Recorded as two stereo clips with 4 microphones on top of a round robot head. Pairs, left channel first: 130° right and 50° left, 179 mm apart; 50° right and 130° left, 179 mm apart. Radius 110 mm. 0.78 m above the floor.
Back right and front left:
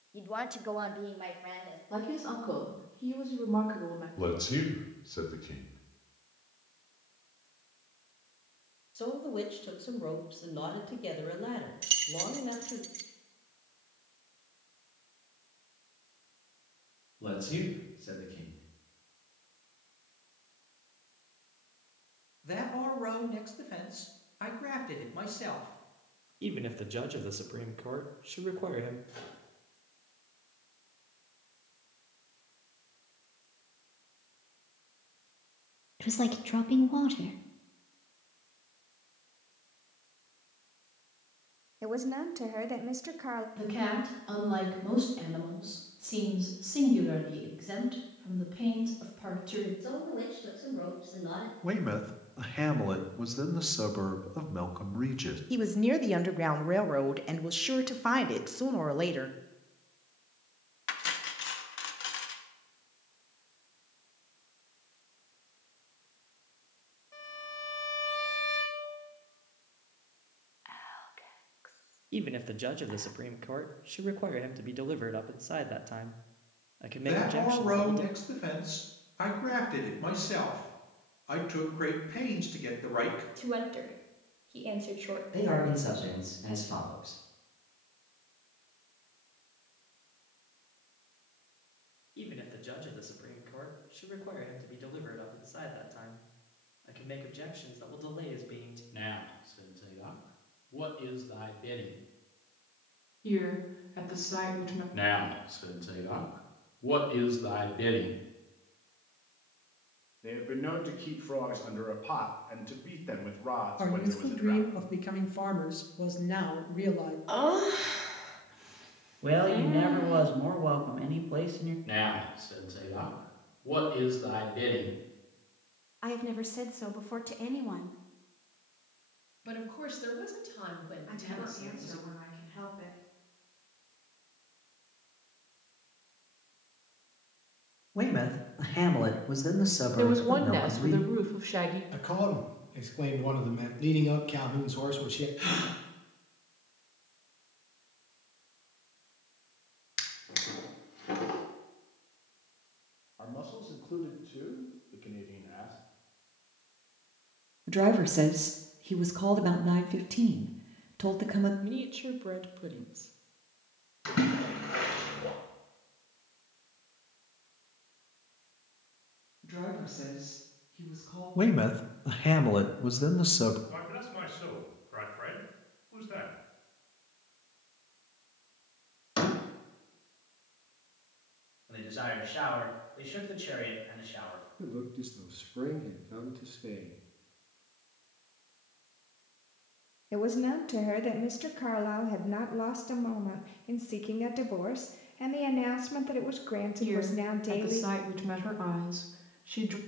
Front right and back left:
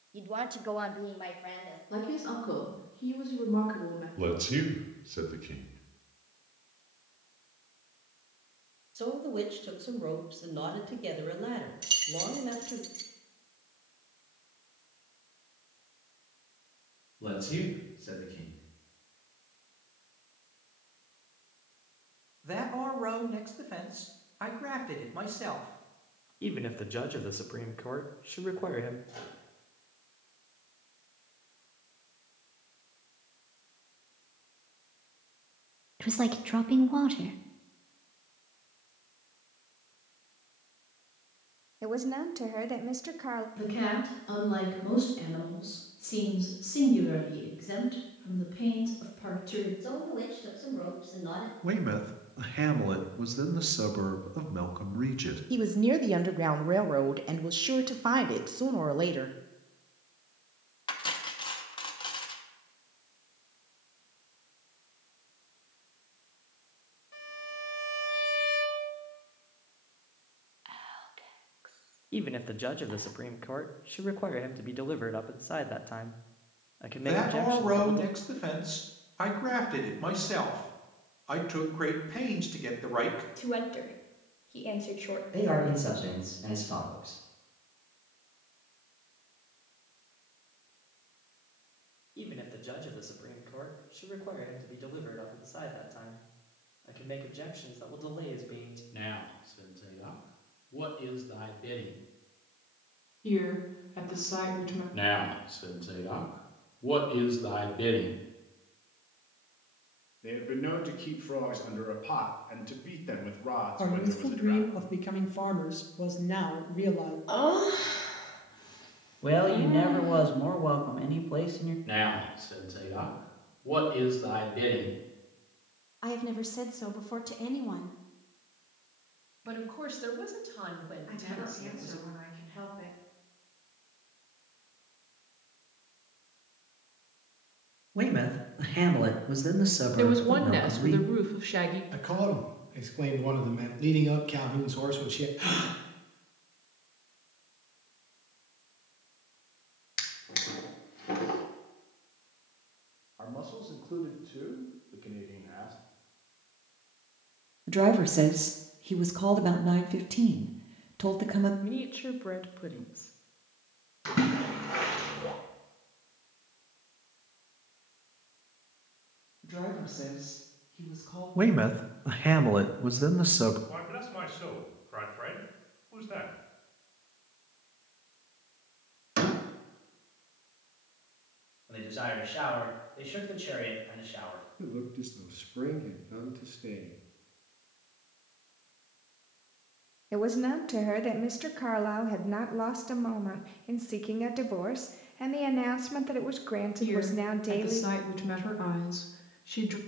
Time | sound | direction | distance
0.1 | a woman speaking | 160° left | 0.7 m
1.9 | a woman speaking | 55° right | 1.7 m
4.2 | a man speaking | 165° left | 1.1 m
8.9 | a woman speaking | straight behind | 1.3 m
11.8 | keys jangling | 60° left | 0.6 m
17.2 | a man speaking | 85° right | 2.5 m
22.4 | a man speaking | 155° right | 1.3 m
26.4 | a man speaking | 20° left | 0.8 m
29.1 | a microwave | 95° right | 2.5 m
36.0 | a woman speaking | 150° right | 0.7 m
41.8 | a woman speaking | 95° left | 0.5 m
43.6 | a woman speaking | 35° right | 2.0 m
49.8 | a woman speaking | 100° right | 3 m
51.6 | a man speaking | 140° left | 0.9 m
55.5 | a woman speaking | 140° left | 0.6 m
60.9 | cutlery clinking | 115° right | 0.6 m
67.1 | a violin | 55° right | 1.5 m
70.7 | whispering | 165° left | 0.6 m
72.1 | a man speaking | 25° left | 0.5 m
77.0 | a man speaking | 140° right | 1.6 m
83.4 | a woman speaking | 5° right | 1.2 m
85.3 | a man speaking | 130° right | 3.5 m
92.2 | a man speaking | 125° right | 1.8 m
98.9 | a man speaking | 90° right | 1.7 m
103.2 | a woman speaking | 100° right | 2.5 m
104.9 | a man speaking | 115° right | 1.5 m
110.2 | a man speaking | 55° right | 1.5 m
113.8 | a woman speaking | 95° right | 1.0 m
117.3 | laughter | 35° right | 1.1 m
119.2 | a man speaking | 5° left | 1.1 m
121.8 | a man speaking | 90° right | 2.5 m
126.0 | a woman speaking | 70° right | 1.0 m
129.4 | a woman speaking | 155° right | 1.8 m
131.1 | a woman speaking | 90° right | 3.5 m
137.9 | a man speaking | 160° left | 1.0 m
140.0 | a woman speaking | 125° left | 0.9 m
141.9 | a man speaking | 175° left | 1.2 m
145.4 | a gasp | 125° right | 2.5 m
150.0 | a drawer | 95° right | 0.9 m
153.2 | a man speaking | 170° right | 1.2 m
157.7 | a woman speaking | 85° left | 0.5 m
161.6 | a woman speaking | 20° left | 0.7 m
164.1 | a splash | 125° right | 3 m
169.4 | a woman speaking | 120° right | 1.5 m
171.3 | a man speaking | 160° right | 0.7 m
173.7 | a man speaking | 140° right | 2 m
179.2 | a door slam | 170° left | 1.1 m
181.7 | a man speaking | 110° right | 3.5 m
184.6 | a man speaking | 105° left | 1.2 m
190.1 | a woman speaking | 145° right | 0.6 m
196.8 | a woman speaking | 30° right | 1.1 m